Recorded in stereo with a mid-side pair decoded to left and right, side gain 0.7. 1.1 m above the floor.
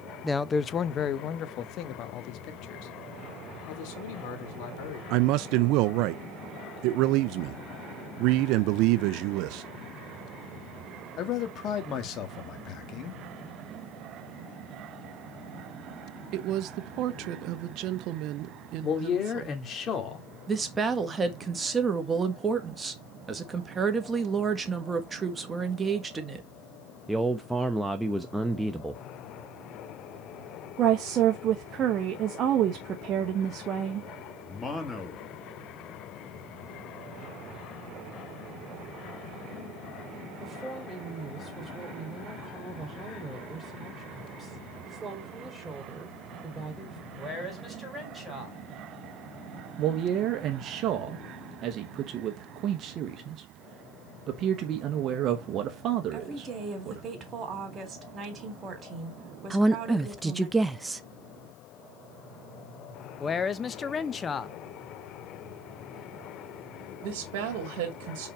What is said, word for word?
Now, there's one very wonderful thing about all these pictures. Although so many murders lie buried. I must and will write. It relieves me. Read and believe as you list. I rather pride myself on my packing. It was the portrait of a gentleman in Moliere and Shaw. This battle had considerable importance, as a comparatively large number of troops were engaged in it. The old farm lobby was unbeatable. Rice served with curry is always prepared in this way. Mono. The form in use was what we now call the hollow or Scotch pipes, slung from the shoulder and guided. Where is Mister Renshaw? Moliere and Shaw, as he puts it with quaint seriousness, appear to be unaware of what a father Every is. Every day of the fateful August, nineteen fourteen, was How on earth did you guess? Where is Mister Renshaw? This battle had cons-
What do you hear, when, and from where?
0.2 s a man speaking: 5° left, 0.5 m; by 5.0 s 70° left, 3 m
5.1 s a man speaking: 65° right, 0.5 m
11.2 s a man speaking: 45° left, 2.0 m
16.3 s a woman speaking: 60° right, 0.8 m
18.8 s a man speaking: 35° left, 2.5 m
20.5 s a woman speaking: 25° right, 1.6 m
27.1 s a man speaking: 5° right, 0.8 m
30.8 s a woman speaking: 45° right, 1.2 m
34.5 s a man speaking: 15° left, 2.5 m
40.4 s a woman speaking: 15° right, 3.5 m
47.2 s a man speaking: 5° right, 4.5 m
49.8 s a man speaking: 50° right, 1.2 m
56.1 s a woman speaking: 30° right, 3.5 m
59.5 s a woman speaking: 15° right, 0.6 m
63.2 s a man speaking: 25° left, 0.7 m
67.0 s a woman speaking: 70° right, 2.5 m